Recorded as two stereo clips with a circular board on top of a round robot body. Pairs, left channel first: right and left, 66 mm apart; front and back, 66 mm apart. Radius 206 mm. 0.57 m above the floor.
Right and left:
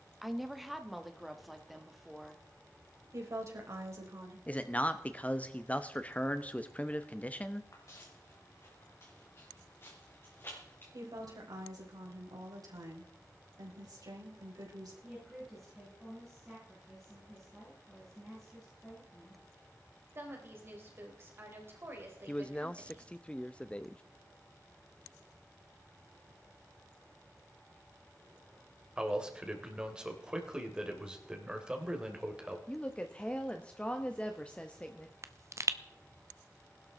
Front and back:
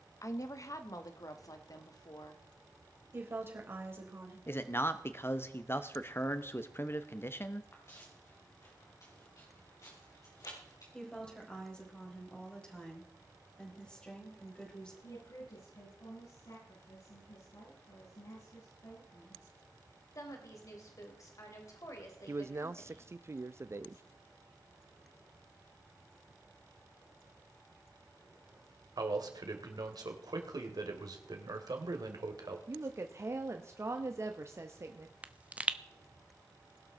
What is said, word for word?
I never had molly grubs like them before. He felt her eyes upon him. Is it not because he thus returns to his primitive condition? He felt her eyes upon him all the time, and his strength and good reason. He approved his faithfulness, sacrificing his life for his master's playthings. Some of these new spooks are notoriously He was now company. sixty-three years of age. How else could it be known so quickly that it was the Northumberland Hotel? You look as hale and strong as ever, says Saint Nick.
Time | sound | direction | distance
0.2 | a woman speaking | straight ahead | 1.6 m
3.1 | a woman speaking | 125° left | 4 m
4.5 | a man speaking | 35° right | 1.2 m
7.7 | footsteps | 50° right | 5.5 m
10.9 | a woman speaking | 75° left | 4.5 m
15.0 | a woman speaking | straight ahead | 8 m
20.1 | a woman speaking | 35° left | 3.5 m
22.3 | a man speaking | 155° right | 0.9 m
29.0 | a man speaking | 165° left | 3 m
32.7 | a woman speaking | 155° right | 1.3 m
35.2 | a pop | 115° left | 1.0 m